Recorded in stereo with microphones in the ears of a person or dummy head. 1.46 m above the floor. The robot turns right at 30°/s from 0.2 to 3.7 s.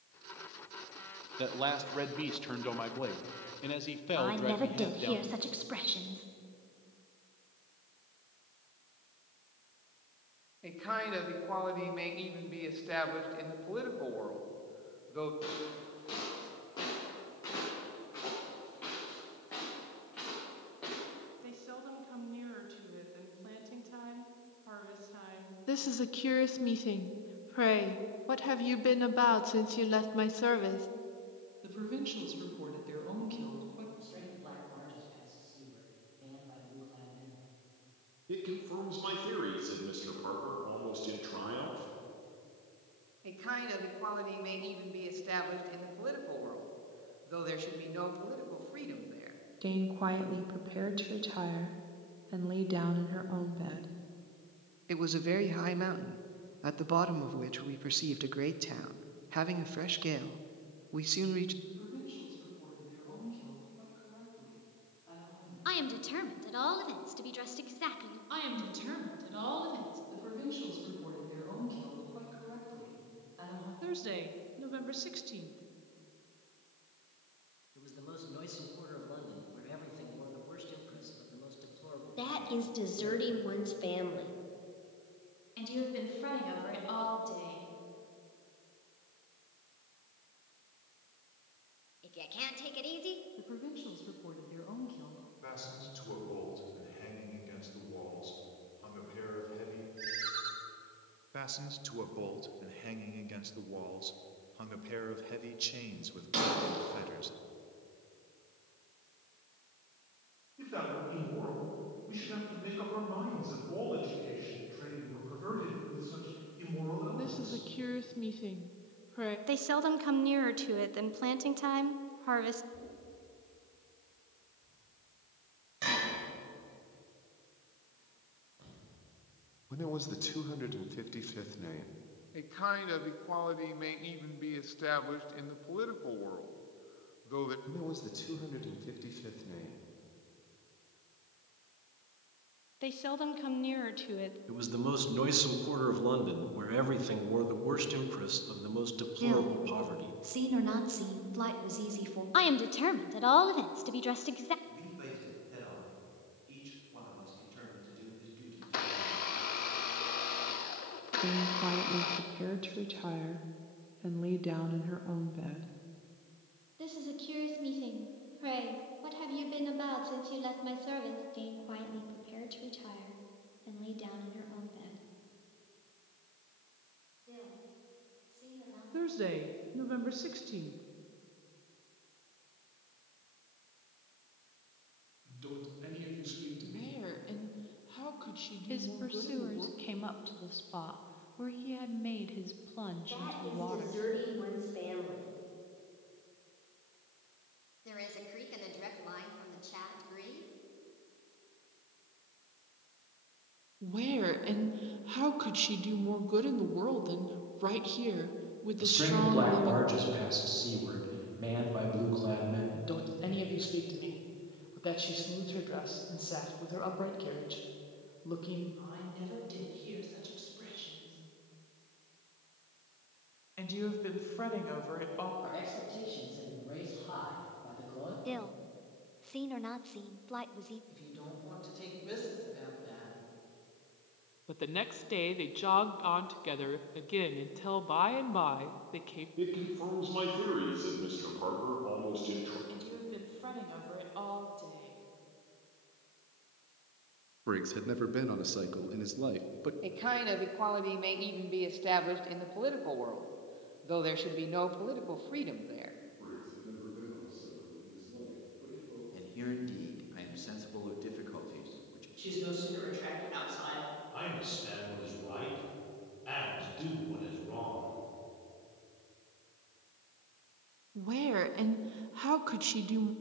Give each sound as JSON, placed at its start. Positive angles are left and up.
{"t": 1.4, "sound": "a man speaking", "azimuth_deg": -35, "distance_m": 0.8}
{"t": 4.2, "sound": "a woman speaking", "side_deg": -5, "distance_m": 0.8}
{"t": 10.6, "sound": "a man speaking", "side_deg": 0, "distance_m": 1.6}
{"t": 15.4, "sound": "footsteps", "side_deg": 30, "distance_m": 4.5}
{"t": 21.4, "sound": "a woman speaking", "side_deg": -70, "distance_m": 1.9}
{"t": 25.7, "sound": "a woman speaking", "side_deg": 75, "distance_m": 0.8}
{"t": 31.6, "sound": "a woman speaking", "side_deg": -45, "distance_m": 2.5}
{"t": 34.0, "sound": "a man speaking", "side_deg": -35, "distance_m": 5.5}
{"t": 38.3, "sound": "a man speaking", "side_deg": -70, "distance_m": 1.5}
{"t": 43.2, "sound": "a man speaking", "side_deg": -80, "distance_m": 1.8}
{"t": 49.6, "sound": "a woman speaking", "side_deg": -25, "distance_m": 0.9}
{"t": 54.9, "sound": "a man speaking", "side_deg": -55, "distance_m": 0.6}
{"t": 61.6, "sound": "a woman speaking", "side_deg": 15, "distance_m": 4.5}
{"t": 65.7, "sound": "a woman speaking", "side_deg": 65, "distance_m": 0.9}
{"t": 68.3, "sound": "a woman speaking", "side_deg": -60, "distance_m": 2.5}
{"t": 70.1, "sound": "a woman speaking", "side_deg": -20, "distance_m": 6.5}
{"t": 73.8, "sound": "a woman speaking", "side_deg": -60, "distance_m": 1.2}
{"t": 77.8, "sound": "a man speaking", "side_deg": 70, "distance_m": 2.5}
{"t": 82.2, "sound": "a woman speaking", "side_deg": 25, "distance_m": 1.5}
{"t": 85.6, "sound": "a woman speaking", "side_deg": 55, "distance_m": 3.0}
{"t": 92.0, "sound": "a woman speaking", "side_deg": 45, "distance_m": 1.3}
{"t": 93.4, "sound": "a woman speaking", "side_deg": 65, "distance_m": 1.0}
{"t": 95.4, "sound": "a man speaking", "side_deg": 65, "distance_m": 4.0}
{"t": 100.0, "sound": "a ringtone", "side_deg": -55, "distance_m": 1.5}
{"t": 101.3, "sound": "a man speaking", "side_deg": -50, "distance_m": 1.1}
{"t": 106.3, "sound": "breaking glass", "side_deg": -45, "distance_m": 3.5}
{"t": 110.6, "sound": "a man speaking", "side_deg": -20, "distance_m": 3.5}
{"t": 117.2, "sound": "a woman speaking", "side_deg": 5, "distance_m": 0.6}
{"t": 119.5, "sound": "a woman speaking", "side_deg": -85, "distance_m": 0.6}
{"t": 122.7, "sound": "knocking", "side_deg": -65, "distance_m": 5.0}
{"t": 129.7, "sound": "a man speaking", "side_deg": 15, "distance_m": 1.1}
{"t": 132.3, "sound": "a man speaking", "side_deg": 80, "distance_m": 0.8}
{"t": 137.7, "sound": "a man speaking", "side_deg": 15, "distance_m": 1.1}
{"t": 142.8, "sound": "a woman speaking", "side_deg": 45, "distance_m": 0.8}
{"t": 144.5, "sound": "a man speaking", "side_deg": -85, "distance_m": 1.1}
{"t": 149.2, "sound": "a woman speaking", "side_deg": -85, "distance_m": 1.4}
{"t": 152.3, "sound": "a woman speaking", "side_deg": 35, "distance_m": 0.6}
{"t": 154.7, "sound": "a man speaking", "side_deg": -65, "distance_m": 4.5}
{"t": 158.6, "sound": "a blender", "side_deg": 55, "distance_m": 0.8}
{"t": 161.2, "sound": "a woman speaking", "side_deg": -10, "distance_m": 0.5}
{"t": 166.8, "sound": "a woman speaking", "side_deg": -30, "distance_m": 1.7}
{"t": 171.3, "sound": "a woman speaking", "side_deg": 30, "distance_m": 1.9}
{"t": 177.3, "sound": "a woman speaking", "side_deg": -20, "distance_m": 6.0}
{"t": 178.9, "sound": "a woman speaking", "side_deg": -55, "distance_m": 0.7}
{"t": 185.2, "sound": "a man speaking", "side_deg": -75, "distance_m": 3.5}
{"t": 186.6, "sound": "a woman speaking", "side_deg": 30, "distance_m": 1.3}
{"t": 188.7, "sound": "a woman speaking", "side_deg": 10, "distance_m": 0.9}
{"t": 193.1, "sound": "a woman speaking", "side_deg": 15, "distance_m": 3.5}
{"t": 197.8, "sound": "a woman speaking", "side_deg": 60, "distance_m": 2.0}
{"t": 203.8, "sound": "a woman speaking", "side_deg": -35, "distance_m": 0.8}
{"t": 208.8, "sound": "a man speaking", "side_deg": -25, "distance_m": 2.5}
{"t": 212.7, "sound": "a man speaking", "side_deg": 30, "distance_m": 1.6}
{"t": 218.8, "sound": "a woman speaking", "side_deg": -55, "distance_m": 5.0}
{"t": 223.6, "sound": "a woman speaking", "side_deg": 10, "distance_m": 1.7}
{"t": 225.4, "sound": "a man speaking", "side_deg": 20, "distance_m": 3.0}
{"t": 228.2, "sound": "a woman speaking", "side_deg": 5, "distance_m": 0.5}
{"t": 230.9, "sound": "a woman speaking", "side_deg": 5, "distance_m": 5.5}
{"t": 234.5, "sound": "a woman speaking", "side_deg": 40, "distance_m": 0.6}
{"t": 239.4, "sound": "a man speaking", "side_deg": -35, "distance_m": 1.2}
{"t": 242.7, "sound": "a woman speaking", "side_deg": -30, "distance_m": 1.8}
{"t": 247.5, "sound": "a man speaking", "side_deg": -70, "distance_m": 0.8}
{"t": 249.8, "sound": "a man speaking", "side_deg": -30, "distance_m": 0.7}
{"t": 256.2, "sound": "a man speaking", "side_deg": -50, "distance_m": 3.0}
{"t": 259.1, "sound": "a man speaking", "side_deg": 75, "distance_m": 1.7}
{"t": 262.2, "sound": "a man speaking", "side_deg": -90, "distance_m": 6.0}
{"t": 264.1, "sound": "a man speaking", "side_deg": 5, "distance_m": 4.0}
{"t": 270.9, "sound": "a woman speaking", "side_deg": -75, "distance_m": 0.6}